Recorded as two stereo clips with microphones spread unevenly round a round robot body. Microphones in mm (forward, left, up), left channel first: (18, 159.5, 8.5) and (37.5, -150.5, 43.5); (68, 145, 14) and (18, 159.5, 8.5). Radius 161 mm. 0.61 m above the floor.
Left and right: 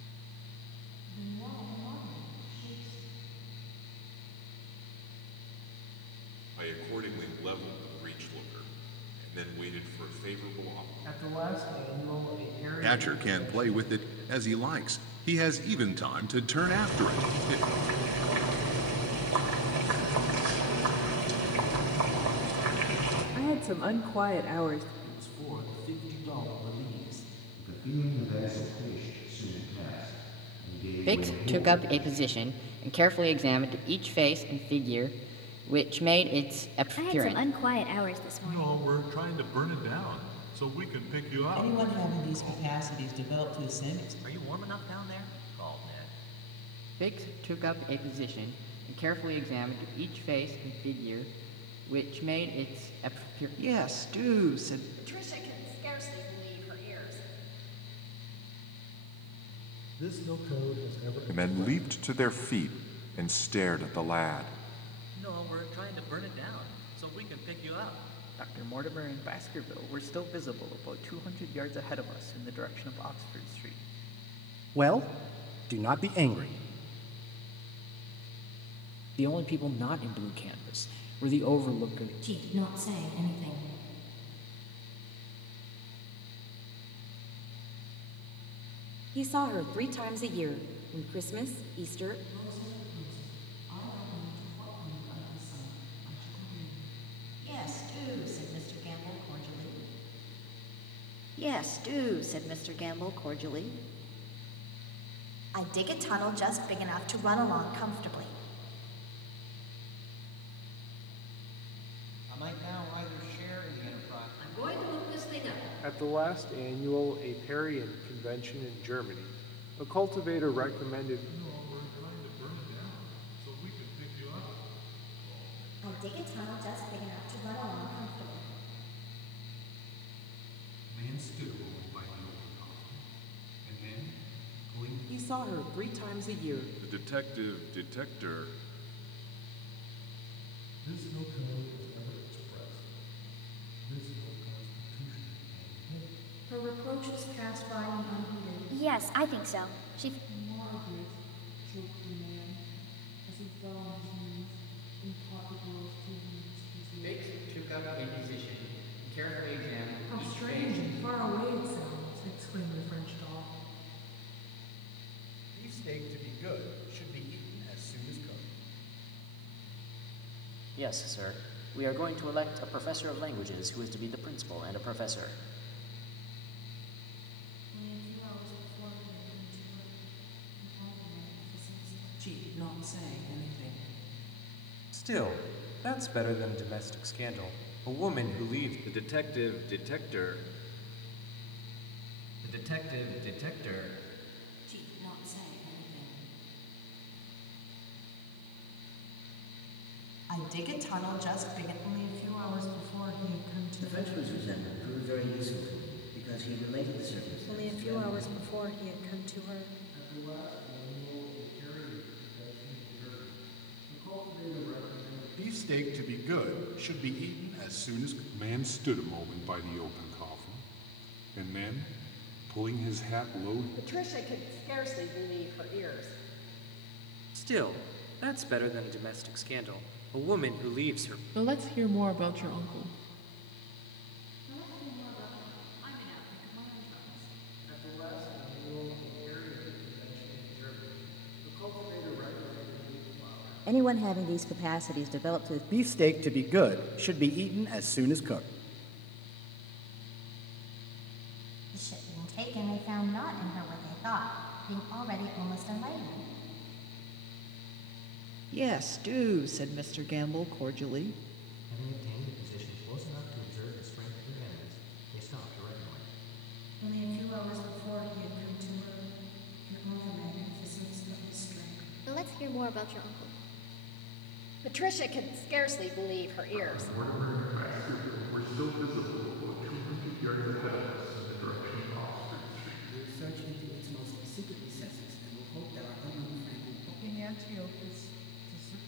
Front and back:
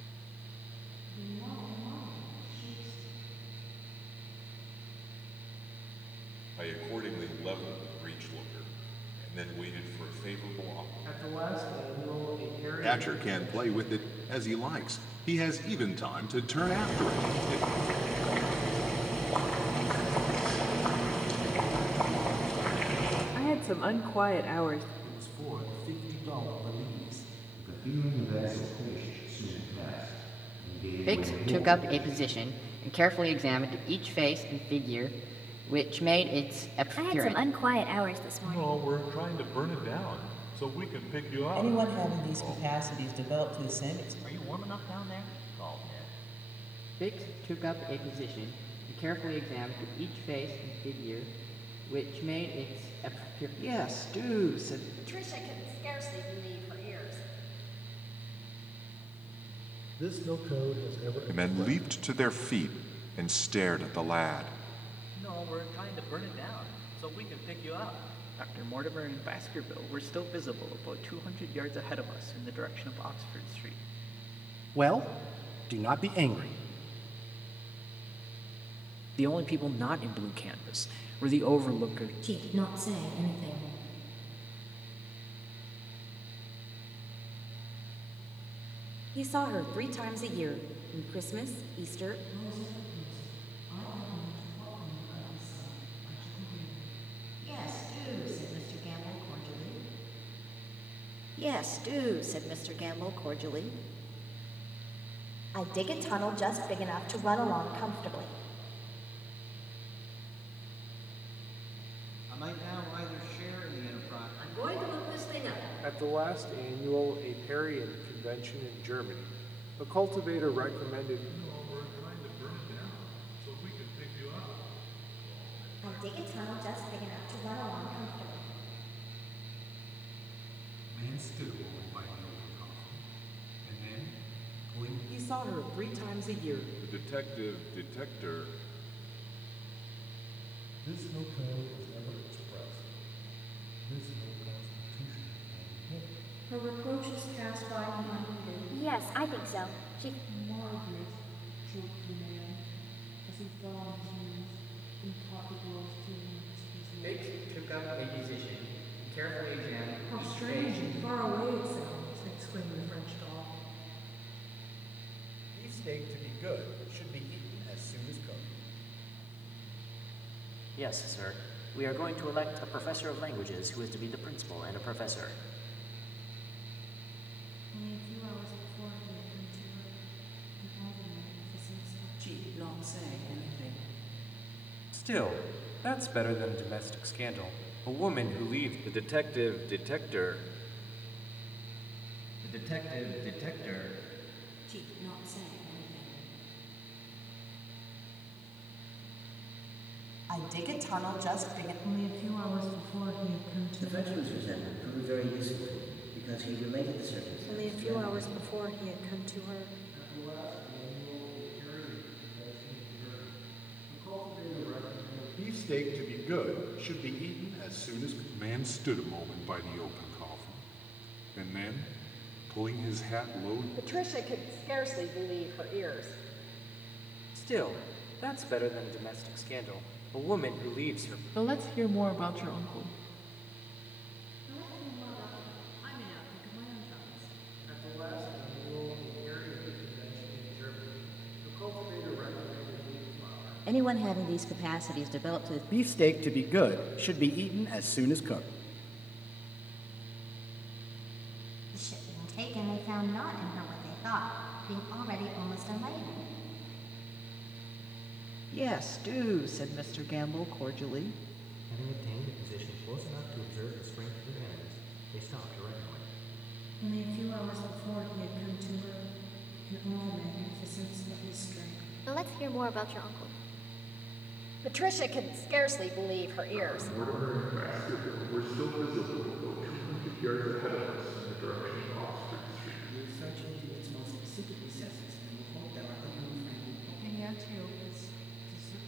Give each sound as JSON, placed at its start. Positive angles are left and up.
{"t": 1.1, "sound": "a woman speaking", "azimuth_deg": -175, "distance_m": 5.5}
{"t": 6.6, "sound": "a man speaking", "azimuth_deg": -130, "distance_m": 2.5}
{"t": 11.1, "sound": "a man speaking", "azimuth_deg": -170, "distance_m": 4.5}
{"t": 12.8, "sound": "a man speaking", "azimuth_deg": -110, "distance_m": 0.7}
{"t": 16.6, "sound": "boiling", "azimuth_deg": -130, "distance_m": 3.0}
{"t": 23.4, "sound": "a woman speaking", "azimuth_deg": 0, "distance_m": 1.2}
{"t": 25.0, "sound": "a man speaking", "azimuth_deg": 160, "distance_m": 5.0}
{"t": 27.6, "sound": "a man speaking", "azimuth_deg": 145, "distance_m": 6.5}
{"t": 31.1, "sound": "a man speaking", "azimuth_deg": -155, "distance_m": 0.6}
{"t": 37.0, "sound": "a woman speaking", "azimuth_deg": 140, "distance_m": 0.8}
{"t": 38.4, "sound": "a man speaking", "azimuth_deg": -90, "distance_m": 1.7}
{"t": 41.5, "sound": "a woman speaking", "azimuth_deg": 135, "distance_m": 4.0}
{"t": 44.2, "sound": "a man speaking", "azimuth_deg": -100, "distance_m": 2.0}
{"t": 47.0, "sound": "a man speaking", "azimuth_deg": -105, "distance_m": 0.8}
{"t": 53.6, "sound": "a woman speaking", "azimuth_deg": -75, "distance_m": 0.8}
{"t": 55.0, "sound": "a woman speaking", "azimuth_deg": -135, "distance_m": 4.0}
{"t": 60.0, "sound": "a man speaking", "azimuth_deg": 140, "distance_m": 2.0}
{"t": 61.3, "sound": "a man speaking", "azimuth_deg": 145, "distance_m": 0.8}
{"t": 65.2, "sound": "a man speaking", "azimuth_deg": -55, "distance_m": 1.4}
{"t": 68.4, "sound": "a man speaking", "azimuth_deg": 150, "distance_m": 1.1}
{"t": 74.8, "sound": "a man speaking", "azimuth_deg": -170, "distance_m": 0.7}
{"t": 79.2, "sound": "a man speaking", "azimuth_deg": 105, "distance_m": 0.8}
{"t": 82.2, "sound": "a woman speaking", "azimuth_deg": -155, "distance_m": 5.5}
{"t": 89.2, "sound": "a woman speaking", "azimuth_deg": -160, "distance_m": 1.4}
{"t": 92.3, "sound": "a woman speaking", "azimuth_deg": -120, "distance_m": 7.5}
{"t": 97.4, "sound": "a woman speaking", "azimuth_deg": -115, "distance_m": 4.5}
{"t": 101.4, "sound": "a woman speaking", "azimuth_deg": 170, "distance_m": 1.2}
{"t": 105.5, "sound": "a woman speaking", "azimuth_deg": -100, "distance_m": 2.0}
{"t": 112.3, "sound": "a man speaking", "azimuth_deg": -155, "distance_m": 4.0}
{"t": 114.4, "sound": "a woman speaking", "azimuth_deg": 160, "distance_m": 7.0}
{"t": 115.8, "sound": "a man speaking", "azimuth_deg": 175, "distance_m": 1.1}
{"t": 121.3, "sound": "a man speaking", "azimuth_deg": -160, "distance_m": 5.5}
{"t": 125.8, "sound": "a woman speaking", "azimuth_deg": -165, "distance_m": 9.0}
{"t": 130.9, "sound": "a man speaking", "azimuth_deg": 155, "distance_m": 6.5}
{"t": 135.1, "sound": "a woman speaking", "azimuth_deg": -160, "distance_m": 1.7}
{"t": 136.8, "sound": "a man speaking", "azimuth_deg": -60, "distance_m": 0.9}
{"t": 140.8, "sound": "a man speaking", "azimuth_deg": 145, "distance_m": 3.0}
{"t": 146.5, "sound": "a woman speaking", "azimuth_deg": 180, "distance_m": 8.0}
{"t": 148.7, "sound": "a woman speaking", "azimuth_deg": -75, "distance_m": 1.2}
{"t": 150.3, "sound": "a woman speaking", "azimuth_deg": -160, "distance_m": 9.5}
{"t": 157.0, "sound": "a man speaking", "azimuth_deg": 160, "distance_m": 10.0}
{"t": 160.1, "sound": "a woman speaking", "azimuth_deg": -170, "distance_m": 8.0}
{"t": 165.6, "sound": "a man speaking", "azimuth_deg": 150, "distance_m": 3.5}
{"t": 170.8, "sound": "a man speaking", "azimuth_deg": -10, "distance_m": 1.4}
{"t": 177.7, "sound": "a woman speaking", "azimuth_deg": -140, "distance_m": 7.0}
{"t": 182.2, "sound": "a woman speaking", "azimuth_deg": 175, "distance_m": 5.0}
{"t": 184.9, "sound": "a man speaking", "azimuth_deg": 20, "distance_m": 1.4}
{"t": 188.8, "sound": "a man speaking", "azimuth_deg": 130, "distance_m": 1.5}
{"t": 192.4, "sound": "a man speaking", "azimuth_deg": -105, "distance_m": 3.5}
{"t": 194.7, "sound": "a woman speaking", "azimuth_deg": -135, "distance_m": 5.0}
{"t": 200.3, "sound": "a woman speaking", "azimuth_deg": 145, "distance_m": 4.0}
{"t": 201.8, "sound": "a woman speaking", "azimuth_deg": -115, "distance_m": 5.5}
{"t": 203.8, "sound": "a man speaking", "azimuth_deg": 175, "distance_m": 8.0}
{"t": 207.5, "sound": "a woman speaking", "azimuth_deg": 150, "distance_m": 2.5}
{"t": 209.9, "sound": "a man speaking", "azimuth_deg": 145, "distance_m": 6.0}
{"t": 215.4, "sound": "a man speaking", "azimuth_deg": -90, "distance_m": 2.0}
{"t": 218.3, "sound": "a man speaking", "azimuth_deg": -155, "distance_m": 1.4}
{"t": 223.8, "sound": "a woman speaking", "azimuth_deg": 130, "distance_m": 1.6}
{"t": 227.3, "sound": "a man speaking", "azimuth_deg": -45, "distance_m": 1.0}
{"t": 231.3, "sound": "a woman speaking", "azimuth_deg": -45, "distance_m": 0.9}
{"t": 234.5, "sound": "a woman speaking", "azimuth_deg": 170, "distance_m": 6.5}
{"t": 235.8, "sound": "a woman speaking", "azimuth_deg": -135, "distance_m": 5.0}
{"t": 237.7, "sound": "a man speaking", "azimuth_deg": 165, "distance_m": 8.5}
{"t": 243.7, "sound": "a woman speaking", "azimuth_deg": -170, "distance_m": 0.6}
{"t": 245.7, "sound": "a man speaking", "azimuth_deg": 0, "distance_m": 0.7}
{"t": 251.7, "sound": "a woman speaking", "azimuth_deg": -170, "distance_m": 4.5}
{"t": 258.5, "sound": "a woman speaking", "azimuth_deg": -50, "distance_m": 0.6}
{"t": 261.7, "sound": "a man speaking", "azimuth_deg": 125, "distance_m": 2.0}
{"t": 266.8, "sound": "a woman speaking", "azimuth_deg": -140, "distance_m": 8.0}
{"t": 272.1, "sound": "a woman speaking", "azimuth_deg": 45, "distance_m": 1.1}
{"t": 274.6, "sound": "a woman speaking", "azimuth_deg": 150, "distance_m": 1.4}
{"t": 276.5, "sound": "a man speaking", "azimuth_deg": -135, "distance_m": 6.5}
{"t": 282.9, "sound": "a man speaking", "azimuth_deg": -165, "distance_m": 7.0}
{"t": 287.0, "sound": "a woman speaking", "azimuth_deg": -170, "distance_m": 3.5}